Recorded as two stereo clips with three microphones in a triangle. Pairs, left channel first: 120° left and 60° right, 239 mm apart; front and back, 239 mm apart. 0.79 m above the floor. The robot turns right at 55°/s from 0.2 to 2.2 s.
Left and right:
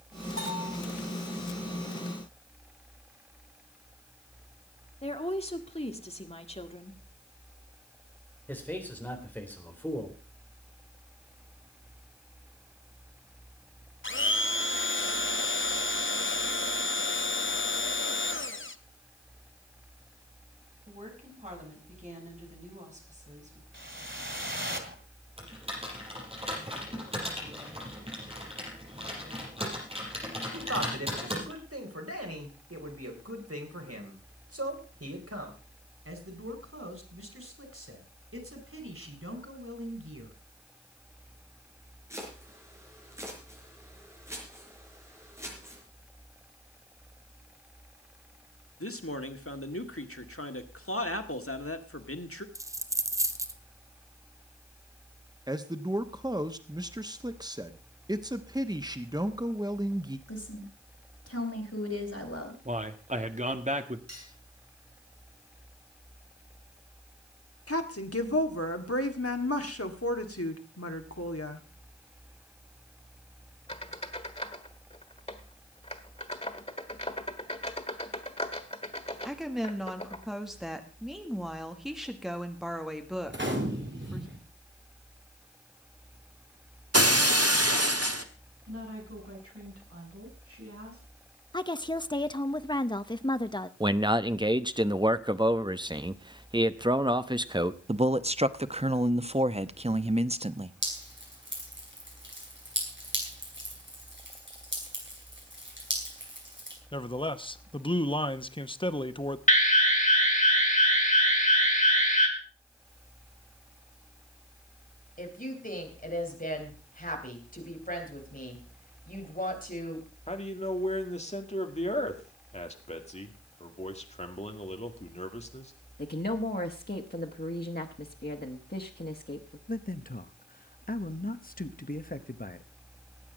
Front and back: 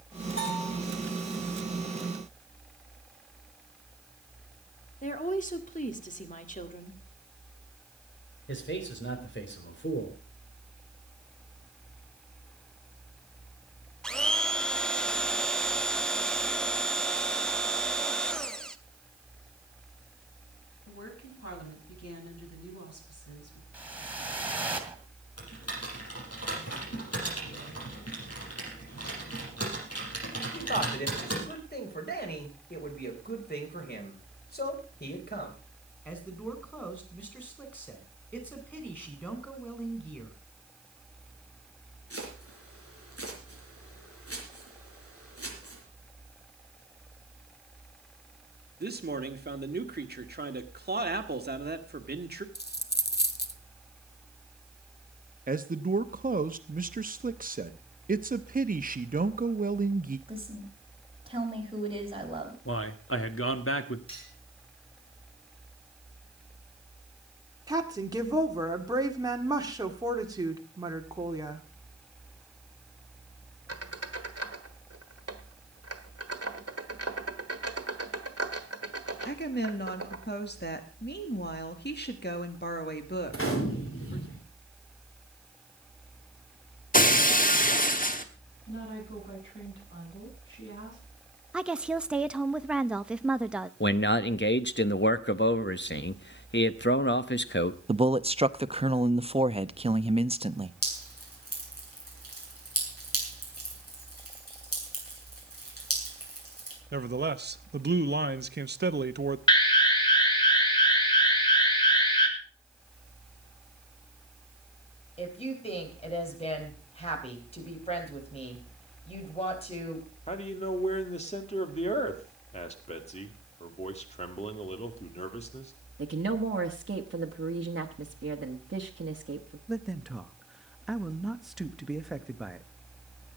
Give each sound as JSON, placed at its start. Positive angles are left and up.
{"t": 0.4, "sound": "a bell", "azimuth_deg": -35, "distance_m": 8.5}
{"t": 5.0, "sound": "a woman speaking", "azimuth_deg": 55, "distance_m": 1.7}
{"t": 8.5, "sound": "a man speaking", "azimuth_deg": 35, "distance_m": 3.5}
{"t": 14.0, "sound": "a blender", "azimuth_deg": 85, "distance_m": 0.8}
{"t": 20.9, "sound": "a woman speaking", "azimuth_deg": 0, "distance_m": 5.5}
{"t": 23.7, "sound": "a whoosh", "azimuth_deg": -95, "distance_m": 2.5}
{"t": 25.4, "sound": "typing on a keyboard", "azimuth_deg": 5, "distance_m": 6.0}
{"t": 30.5, "sound": "a man speaking", "azimuth_deg": -50, "distance_m": 4.0}
{"t": 36.0, "sound": "a man speaking", "azimuth_deg": -85, "distance_m": 4.0}
{"t": 42.1, "sound": "chopping", "azimuth_deg": 20, "distance_m": 5.0}
{"t": 48.8, "sound": "a man speaking", "azimuth_deg": 135, "distance_m": 1.6}
{"t": 52.5, "sound": "a dropped coin", "azimuth_deg": 10, "distance_m": 1.0}
{"t": 55.5, "sound": "a man speaking", "azimuth_deg": -130, "distance_m": 0.8}
{"t": 60.3, "sound": "a woman speaking", "azimuth_deg": 110, "distance_m": 4.0}
{"t": 62.6, "sound": "a man speaking", "azimuth_deg": -5, "distance_m": 1.4}
{"t": 64.1, "sound": "cutlery clinking", "azimuth_deg": -70, "distance_m": 8.5}
{"t": 67.7, "sound": "a woman speaking", "azimuth_deg": 105, "distance_m": 1.6}
{"t": 73.7, "sound": "a squeak", "azimuth_deg": 180, "distance_m": 1.3}
{"t": 79.2, "sound": "a woman speaking", "azimuth_deg": 30, "distance_m": 1.6}
{"t": 83.3, "sound": "a gunshot", "azimuth_deg": -25, "distance_m": 3.0}
{"t": 86.9, "sound": "breaking glass", "azimuth_deg": -55, "distance_m": 1.1}
{"t": 88.7, "sound": "a woman speaking", "azimuth_deg": -40, "distance_m": 8.0}
{"t": 91.5, "sound": "a woman speaking", "azimuth_deg": 100, "distance_m": 0.5}
{"t": 93.8, "sound": "a man speaking", "azimuth_deg": 5, "distance_m": 0.8}
{"t": 97.9, "sound": "a man speaking", "azimuth_deg": -115, "distance_m": 0.7}
{"t": 100.8, "sound": "dripping", "azimuth_deg": -20, "distance_m": 5.0}
{"t": 106.9, "sound": "a man speaking", "azimuth_deg": 175, "distance_m": 0.8}
{"t": 109.5, "sound": "an alarm", "azimuth_deg": 65, "distance_m": 2.5}
{"t": 115.2, "sound": "a woman speaking", "azimuth_deg": 65, "distance_m": 3.5}
{"t": 120.3, "sound": "a man speaking", "azimuth_deg": 60, "distance_m": 2.0}
{"t": 126.0, "sound": "a woman speaking", "azimuth_deg": 160, "distance_m": 1.2}
{"t": 129.7, "sound": "a man speaking", "azimuth_deg": 90, "distance_m": 0.9}